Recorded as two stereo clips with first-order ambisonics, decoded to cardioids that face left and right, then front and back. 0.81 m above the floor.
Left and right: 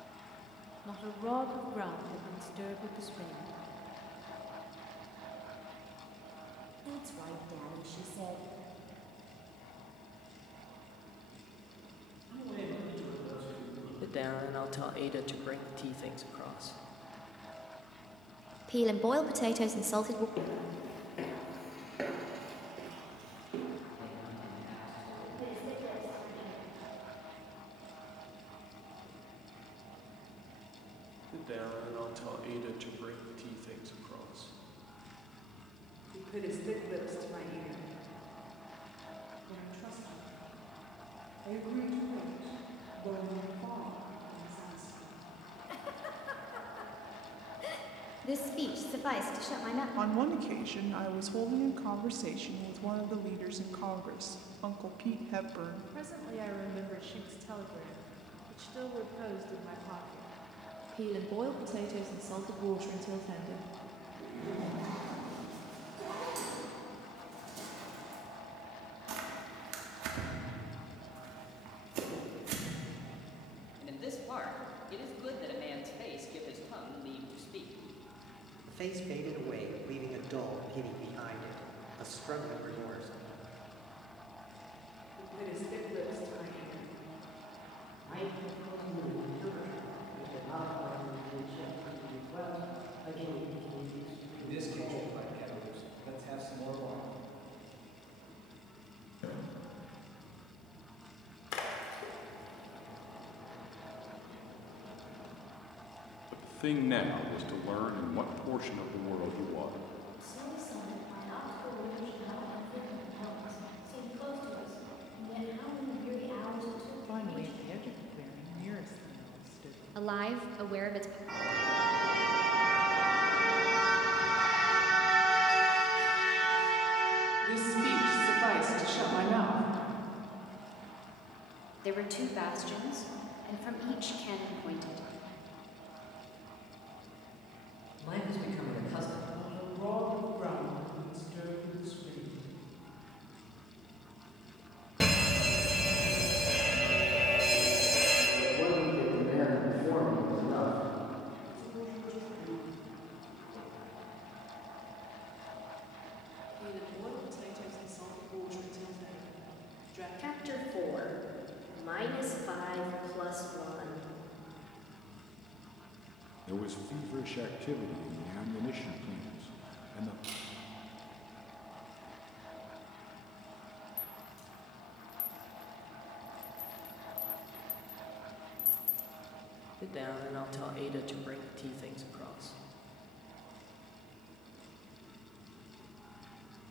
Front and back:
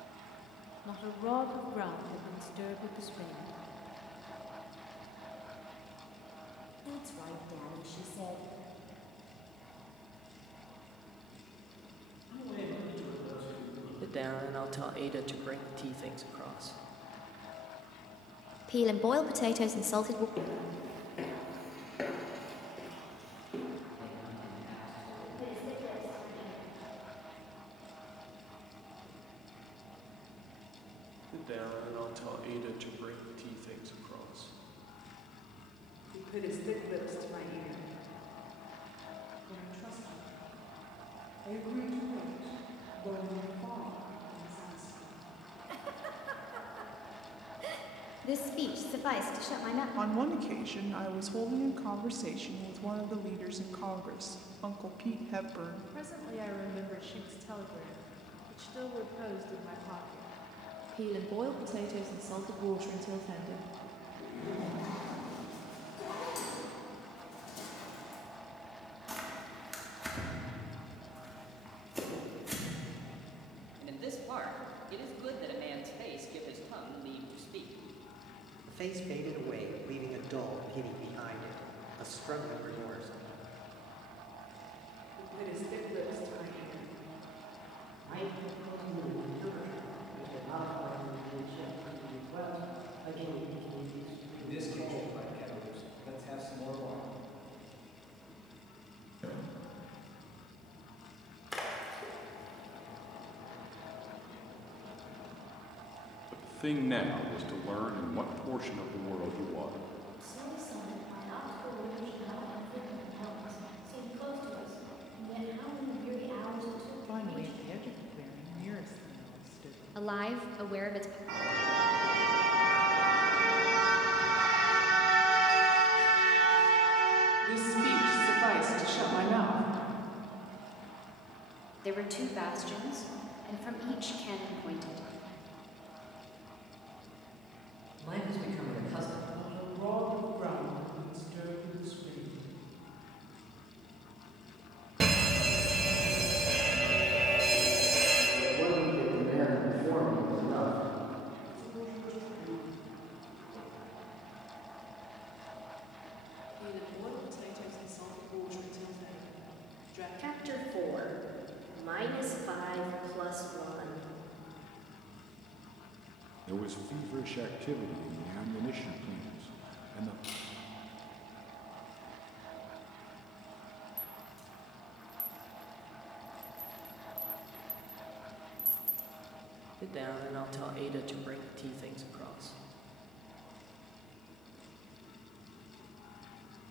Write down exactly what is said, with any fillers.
Not a rod of ground had been stirred with the spring. That's right, Daddy, she said. Sit down and I'll tell Ada to bring the tea things across. Peel and boil potatoes in salted water. Sit down and I'll tell Ada to bring the tea things across. He put his thick lips to my ear. But I trust him. I agreed to wait, though I went far in Sanskrit. This speech sufficed to shut my mouth. On one occasion, I was holding a conversation with one of the leaders in Congress, Uncle Pete Hepburn. Presently, I remembered Sheep's telegram, which still reposed in my pocket. Peel and boil potatoes in salted water until tender. And in this part, it is good that a man's face give his tongue leave to speak. The face faded away, leaving a dull pity behind it, a struggling remorse. He put his thick lips to my ear. I have told you in children, which did not find intention to do well, again, in this case, my caterpillars, let's have some more wine. The thing now was to learn in what portion of the world you are. Sorry, son, my optical radiation out of fifteen pounds seemed close to us, and yet how many weary hours it took. Finally, at the edge of the clearing, nearest the mill stood. Alive, aware of its This speech sufficed to shut my mouth. There were two bastions, and from each cannon pointed. Life is becoming a custom. On a broad ground that stirred with the stream. What we did the man before me was enough. Peel and boil potatoes in salted water until tender. Chapter four. Minus five plus one. There was feverish activity in the ammunition plants, and the Sit down and I'll tell Ada to bring the tea things across.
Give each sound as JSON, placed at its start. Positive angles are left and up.
{"t": 0.8, "sound": "a woman speaking", "azimuth_deg": 5, "distance_m": 0.9}
{"t": 6.8, "sound": "a woman speaking", "azimuth_deg": -55, "distance_m": 1.1}
{"t": 12.3, "sound": "a man speaking", "azimuth_deg": -45, "distance_m": 5.0}
{"t": 14.0, "sound": "a man speaking", "azimuth_deg": 115, "distance_m": 0.7}
{"t": 18.7, "sound": "a woman speaking", "azimuth_deg": 5, "distance_m": 0.5}
{"t": 20.4, "sound": "footsteps", "azimuth_deg": 60, "distance_m": 1.2}
{"t": 23.9, "sound": "a man speaking", "azimuth_deg": 45, "distance_m": 5.0}
{"t": 25.2, "sound": "a woman speaking", "azimuth_deg": -65, "distance_m": 3.5}
{"t": 31.3, "sound": "a man speaking", "azimuth_deg": -145, "distance_m": 1.3}
{"t": 36.1, "sound": "a woman speaking", "azimuth_deg": -5, "distance_m": 2.0}
{"t": 39.5, "sound": "a woman speaking", "azimuth_deg": -95, "distance_m": 1.6}
{"t": 45.7, "sound": "a giggle", "azimuth_deg": 140, "distance_m": 1.0}
{"t": 48.2, "sound": "a woman speaking", "azimuth_deg": 20, "distance_m": 1.2}
{"t": 50.0, "sound": "a woman speaking", "azimuth_deg": -110, "distance_m": 0.8}
{"t": 55.9, "sound": "a woman speaking", "azimuth_deg": -95, "distance_m": 1.0}
{"t": 60.9, "sound": "a woman speaking", "azimuth_deg": -135, "distance_m": 0.7}
{"t": 64.1, "sound": "a zipper", "azimuth_deg": -40, "distance_m": 2.5}
{"t": 69.1, "sound": "tearing paper", "azimuth_deg": -90, "distance_m": 1.8}
{"t": 73.8, "sound": "a man speaking", "azimuth_deg": 150, "distance_m": 1.5}
{"t": 78.7, "sound": "a man speaking", "azimuth_deg": -135, "distance_m": 1.5}
{"t": 85.2, "sound": "a woman speaking", "azimuth_deg": 160, "distance_m": 3.0}
{"t": 88.0, "sound": "a man speaking", "azimuth_deg": 180, "distance_m": 5.0}
{"t": 94.4, "sound": "a man speaking", "azimuth_deg": -70, "distance_m": 3.5}
{"t": 99.2, "sound": "a splash", "azimuth_deg": 90, "distance_m": 3.5}
{"t": 101.5, "sound": "a splash", "azimuth_deg": 85, "distance_m": 2.0}
{"t": 106.3, "sound": "a man speaking", "azimuth_deg": 85, "distance_m": 1.0}
{"t": 110.1, "sound": "a woman speaking", "azimuth_deg": 135, "distance_m": 4.0}
{"t": 117.1, "sound": "a woman speaking", "azimuth_deg": 50, "distance_m": 0.7}
{"t": 120.0, "sound": "a woman speaking", "azimuth_deg": -85, "distance_m": 0.8}
{"t": 121.3, "sound": "a car horn", "azimuth_deg": -165, "distance_m": 3.0}
{"t": 127.4, "sound": "a woman speaking", "azimuth_deg": -140, "distance_m": 1.9}
{"t": 131.8, "sound": "a woman speaking", "azimuth_deg": 75, "distance_m": 1.6}
{"t": 138.0, "sound": "a man speaking", "azimuth_deg": 100, "distance_m": 3.5}
{"t": 139.3, "sound": "a woman speaking", "azimuth_deg": 160, "distance_m": 4.0}
{"t": 145.0, "sound": "a fire alarm", "azimuth_deg": 175, "distance_m": 1.7}
{"t": 148.4, "sound": "a man speaking", "azimuth_deg": 125, "distance_m": 2.5}
{"t": 151.4, "sound": "a man speaking", "azimuth_deg": 120, "distance_m": 4.5}
{"t": 156.5, "sound": "a woman speaking", "azimuth_deg": 5, "distance_m": 2.0}
{"t": 160.2, "sound": "a woman speaking", "azimuth_deg": 145, "distance_m": 2.0}
{"t": 166.5, "sound": "a man speaking", "azimuth_deg": 145, "distance_m": 0.8}
{"t": 170.2, "sound": "a camera shutter", "azimuth_deg": -55, "distance_m": 4.0}
{"t": 174.0, "sound": "a rattle", "azimuth_deg": 95, "distance_m": 0.9}
{"t": 179.8, "sound": "a man speaking", "azimuth_deg": 150, "distance_m": 0.9}